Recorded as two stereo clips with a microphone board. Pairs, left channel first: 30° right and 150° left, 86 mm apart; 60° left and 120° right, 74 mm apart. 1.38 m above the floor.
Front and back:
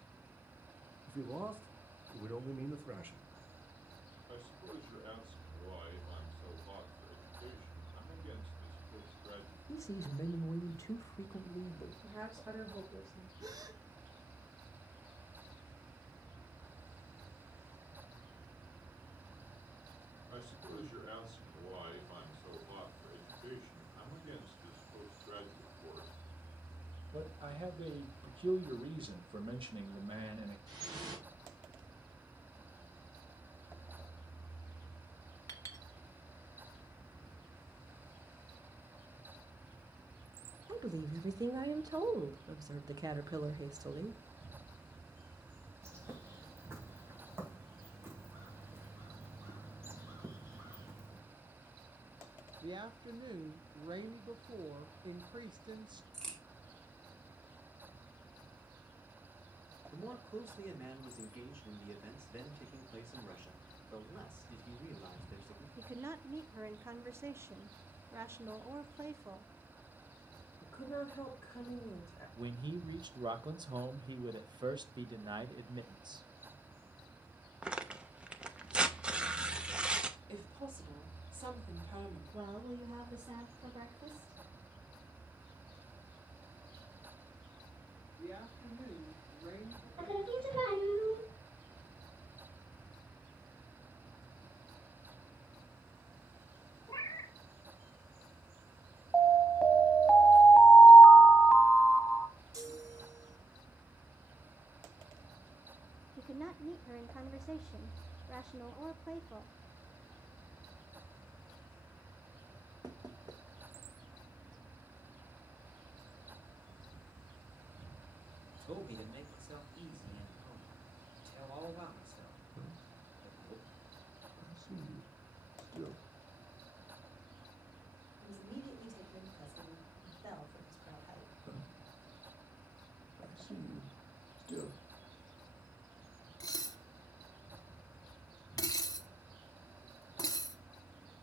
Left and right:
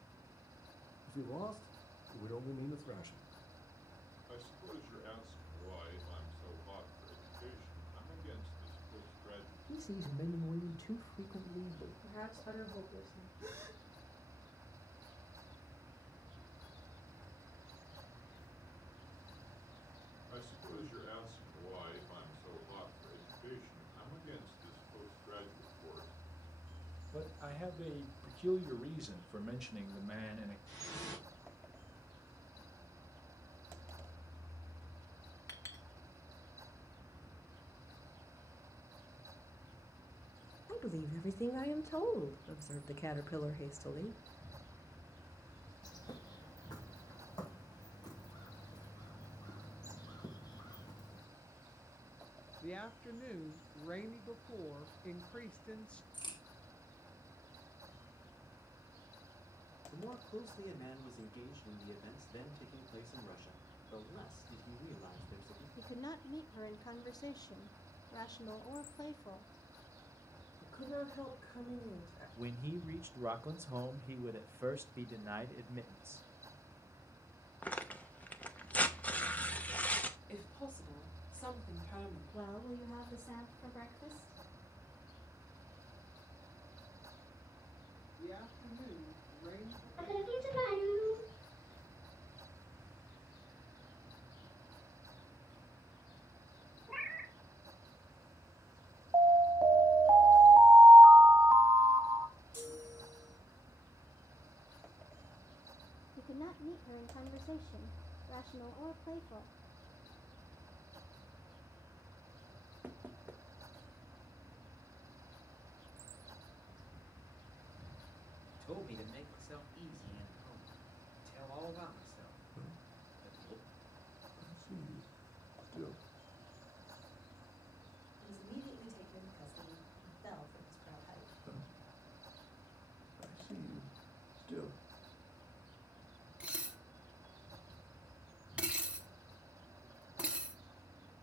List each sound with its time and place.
1.1 s a man speaking: 80° left, 1.3 m
4.3 s a man speaking: 145° left, 3 m
9.7 s a man speaking: 25° left, 1.0 m
12.0 s a woman speaking: 95° left, 3 m
13.4 s a gasp: 170° right, 0.9 m
20.3 s a man speaking: 115° left, 5 m
27.1 s a man speaking: 155° left, 1.9 m
30.7 s dripping: 115° left, 4.5 m
35.5 s a clink: 20° left, 1.3 m
40.7 s a woman speaking: 110° left, 1.0 m
45.8 s a bird: 90° left, 2 m
52.6 s a woman speaking: 135° left, 0.6 m
56.1 s a crack: 55° left, 1.9 m
59.9 s a man speaking: 85° left, 3 m
65.8 s a woman speaking: 90° left, 0.7 m
70.6 s a woman speaking: 40° left, 1.7 m
72.4 s a man speaking: 175° right, 0.9 m
77.6 s tearing paper: 90° left, 0.7 m
80.3 s a woman speaking: 130° left, 2.5 m
82.3 s a woman speaking: 120° left, 1.4 m
88.2 s a woman speaking: 85° left, 3 m
90.0 s singing: 145° left, 4 m
96.9 s a cat meowing: 30° right, 1.0 m
99.1 s an alarm: 125° right, 1.4 m
102.5 s a chime: 175° right, 2.0 m
106.2 s a woman speaking: 70° left, 0.5 m
112.8 s knocking: straight behind, 0.9 m
118.6 s a man speaking: 135° left, 2.5 m
122.5 s a man speaking: 115° left, 1.0 m
128.2 s a woman speaking: 110° left, 4 m
131.4 s a man speaking: 175° left, 2.5 m
136.4 s dishes clattering: 50° right, 0.7 m